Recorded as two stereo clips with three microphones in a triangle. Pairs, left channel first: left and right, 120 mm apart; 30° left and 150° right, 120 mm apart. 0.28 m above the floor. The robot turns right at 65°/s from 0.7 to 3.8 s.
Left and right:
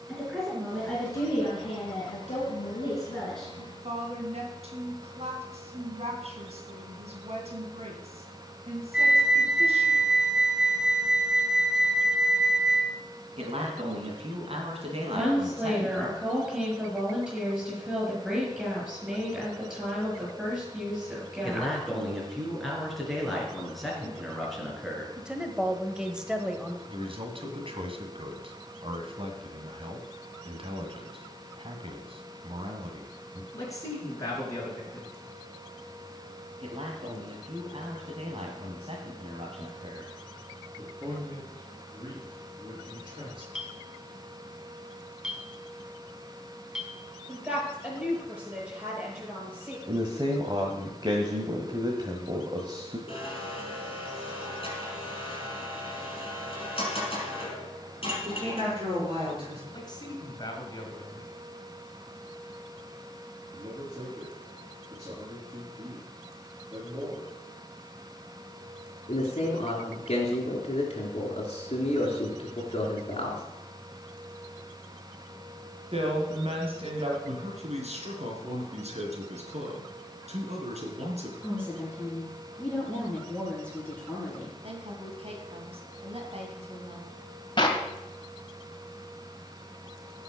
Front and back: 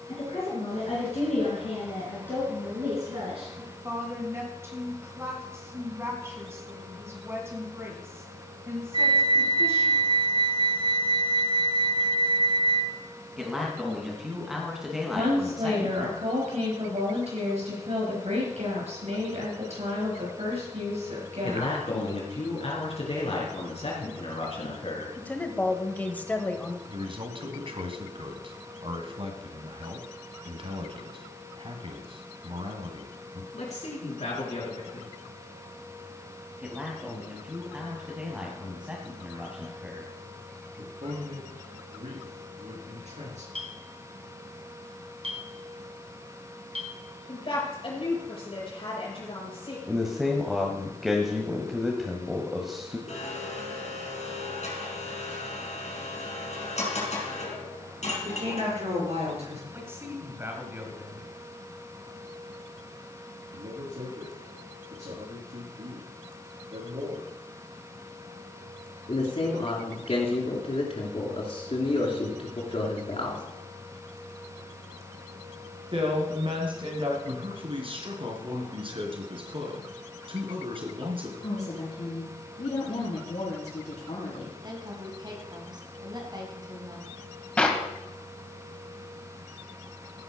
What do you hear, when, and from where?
0.1 s a woman speaking: straight ahead, 4 m; by 3.5 s straight behind, 4 m
3.6 s a woman speaking: 100° right, 3 m; by 9.9 s 85° right, 3 m
8.9 s a flute: 175° right, 0.6 m
13.4 s a man speaking: 65° right, 3 m
15.1 s a woman speaking: 170° right, 6 m
21.4 s a man speaking: straight ahead, 4.5 m
25.2 s a woman speaking: 20° right, 1.2 m
26.9 s a man speaking: 120° right, 1.8 m
33.5 s a man speaking: 30° left, 4 m
36.6 s a man speaking: 75° right, 1.7 m
40.8 s a man speaking: 135° right, 6 m
43.5 s a clink: 175° right, 1.8 m
47.3 s a woman speaking: 10° right, 5.5 m
49.9 s a man speaking: 60° right, 1.4 m
53.1 s a blender: 50° left, 4.5 m
58.2 s a woman speaking: 130° right, 6 m
59.7 s a man speaking: 145° left, 2.5 m
63.5 s a man speaking: 135° right, 6.5 m
69.1 s a man speaking: 55° left, 3 m
75.9 s a woman speaking: 115° right, 2 m
77.2 s a man speaking: 110° right, 3 m
81.4 s a woman speaking: 5° left, 5.5 m
84.6 s a woman speaking: 105° right, 2.5 m
87.6 s a clap: 105° left, 1.6 m